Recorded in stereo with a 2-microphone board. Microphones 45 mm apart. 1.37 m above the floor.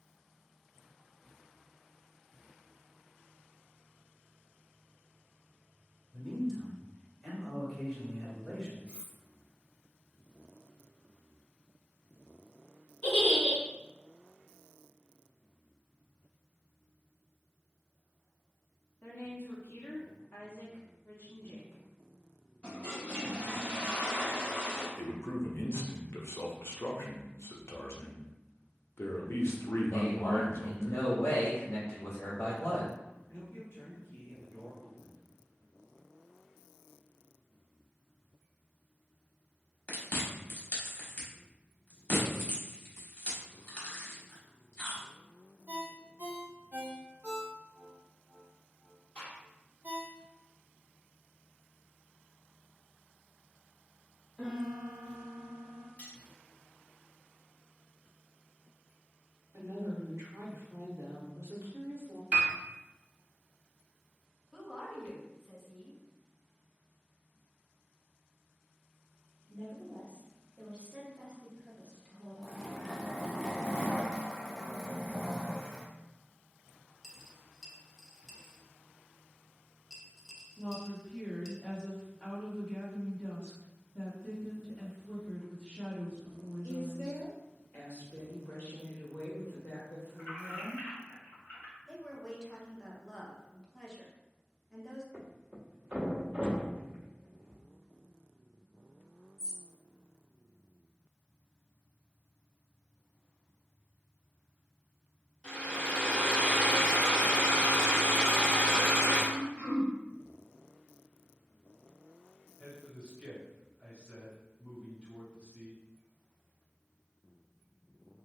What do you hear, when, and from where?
6.1 s a man speaking: centre (ahead or behind), 1.6 m
8.9 s cutlery clinking: 20° right (ahead or behind), 0.7 m
13.0 s a giggle: 20° left (ahead or behind), 1.9 m
19.0 s a woman speaking: 55° left (ahead or behind), 0.7 m
22.6 s a toilet flushing: 25° left (ahead or behind), 0.9 m
25.0 s a man speaking: 70° left (ahead or behind), 0.6 m
29.9 s a man speaking: 75° left (ahead or behind), 0.8 m
33.3 s a man speaking: 55° left (ahead or behind), 1.2 m
39.9 s chewing: 40° left (ahead or behind), 1.1 m
45.7 s a ringtone: 40° right (ahead or behind), 0.6 m
49.1 s a gunshot: 35° left (ahead or behind), 1.4 m
54.4 s a piano: centre (ahead or behind), 1.2 m
56.0 s cutlery clinking: 35° left (ahead or behind), 1.0 m
59.5 s a woman speaking: 80° right, 0.9 m
62.3 s a piano: 35° right (ahead or behind), 0.8 m
64.5 s a woman speaking: 10° left (ahead or behind), 1.1 m
69.5 s a woman speaking: 20° left (ahead or behind), 1.4 m
72.4 s a zipper: centre (ahead or behind), 1.3 m
77.0 s a dropped coin: centre (ahead or behind), 0.7 m
80.6 s a woman speaking: 20° left (ahead or behind), 1.6 m
86.6 s a woman speaking: 50° left (ahead or behind), 1.2 m
90.2 s keys jangling: 50° left (ahead or behind), 1.6 m
91.9 s a woman speaking: 10° left (ahead or behind), 0.7 m
95.1 s a thud: 35° right (ahead or behind), 0.9 m
99.4 s a bird: centre (ahead or behind), 1.9 m
105.4 s a hair dryer: 25° left (ahead or behind), 1.1 m
109.3 s throat clearing: 45° right (ahead or behind), 1.5 m
112.6 s a man speaking: 5° right (ahead or behind), 1.7 m